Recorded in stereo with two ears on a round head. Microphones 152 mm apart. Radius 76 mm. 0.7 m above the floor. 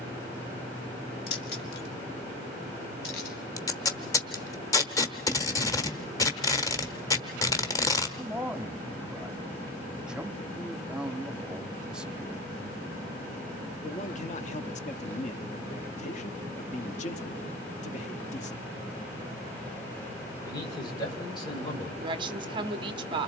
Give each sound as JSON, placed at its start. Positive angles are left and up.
{"t": 1.3, "sound": "keys jangling", "side_deg": 70, "distance_m": 1.6}
{"t": 3.6, "sound": "tape being pulled", "side_deg": 20, "distance_m": 1.2}
{"t": 8.2, "sound": "a man speaking", "side_deg": -5, "distance_m": 1.0}
{"t": 13.8, "sound": "a man speaking", "side_deg": 45, "distance_m": 1.0}
{"t": 20.4, "sound": "a man speaking", "side_deg": 25, "distance_m": 3.0}
{"t": 22.0, "sound": "a woman speaking", "side_deg": -30, "distance_m": 1.1}